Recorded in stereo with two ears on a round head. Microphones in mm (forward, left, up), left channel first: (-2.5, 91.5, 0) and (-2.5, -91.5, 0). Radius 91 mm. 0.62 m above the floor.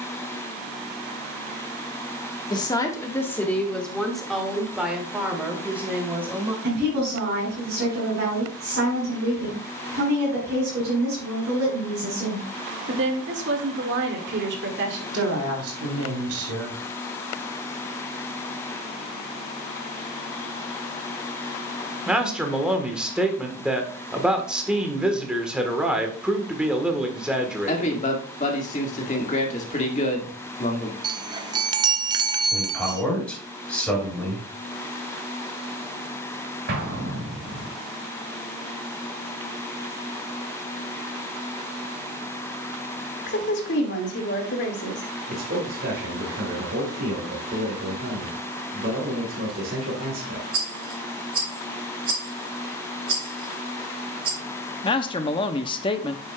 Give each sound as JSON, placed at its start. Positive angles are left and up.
{"t": 2.5, "sound": "a woman speaking", "side_deg": 20, "distance_m": 1.3}
{"t": 6.6, "sound": "a woman speaking", "side_deg": -55, "distance_m": 4.5}
{"t": 12.9, "sound": "a woman speaking", "side_deg": -55, "distance_m": 1.9}
{"t": 15.1, "sound": "a woman speaking", "side_deg": -80, "distance_m": 3.5}
{"t": 22.1, "sound": "a man speaking", "side_deg": -5, "distance_m": 1.4}
{"t": 27.7, "sound": "a man speaking", "side_deg": 35, "distance_m": 1.8}
{"t": 31.0, "sound": "a chime", "side_deg": -20, "distance_m": 0.5}
{"t": 32.5, "sound": "a man speaking", "side_deg": 5, "distance_m": 4.5}
{"t": 36.7, "sound": "an explosion", "side_deg": -55, "distance_m": 2.5}
{"t": 43.3, "sound": "a woman speaking", "side_deg": 55, "distance_m": 2.0}
{"t": 45.3, "sound": "a man speaking", "side_deg": -45, "distance_m": 3.0}
{"t": 50.5, "sound": "a rattle", "side_deg": -25, "distance_m": 2.5}
{"t": 54.8, "sound": "a man speaking", "side_deg": 25, "distance_m": 0.7}